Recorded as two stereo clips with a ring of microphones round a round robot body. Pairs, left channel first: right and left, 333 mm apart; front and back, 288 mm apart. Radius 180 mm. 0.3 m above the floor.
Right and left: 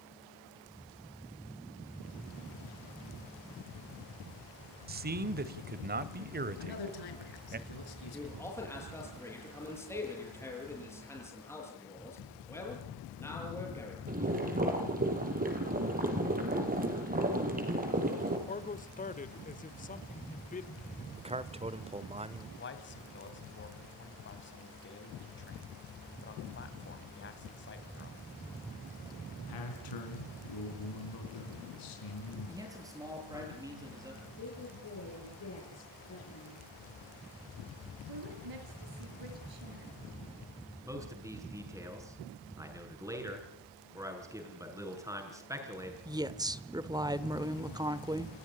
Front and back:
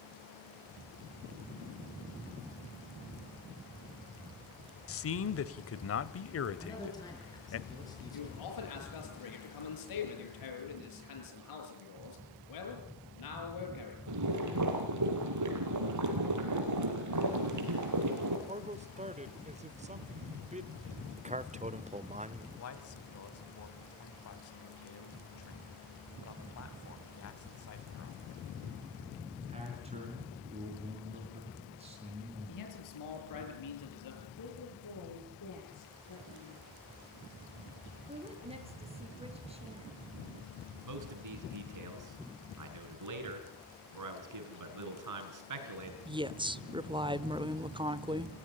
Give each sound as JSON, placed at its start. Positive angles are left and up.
{"t": 4.9, "sound": "a man speaking", "azimuth_deg": 30, "distance_m": 1.5}
{"t": 6.6, "sound": "a man speaking", "azimuth_deg": -80, "distance_m": 6.0}
{"t": 8.1, "sound": "a man speaking", "azimuth_deg": -5, "distance_m": 9.0}
{"t": 14.1, "sound": "boiling", "azimuth_deg": 155, "distance_m": 3.5}
{"t": 18.5, "sound": "a man speaking", "azimuth_deg": -135, "distance_m": 1.5}
{"t": 21.2, "sound": "a man speaking", "azimuth_deg": 145, "distance_m": 1.1}
{"t": 22.6, "sound": "a man speaking", "azimuth_deg": -35, "distance_m": 2.5}
{"t": 29.5, "sound": "a man speaking", "azimuth_deg": -110, "distance_m": 4.0}
{"t": 32.5, "sound": "a man speaking", "azimuth_deg": 10, "distance_m": 9.0}
{"t": 34.2, "sound": "a woman speaking", "azimuth_deg": -40, "distance_m": 8.5}
{"t": 38.1, "sound": "a woman speaking", "azimuth_deg": 110, "distance_m": 7.0}
{"t": 40.9, "sound": "a man speaking", "azimuth_deg": 170, "distance_m": 5.5}
{"t": 46.0, "sound": "a woman speaking", "azimuth_deg": 145, "distance_m": 1.1}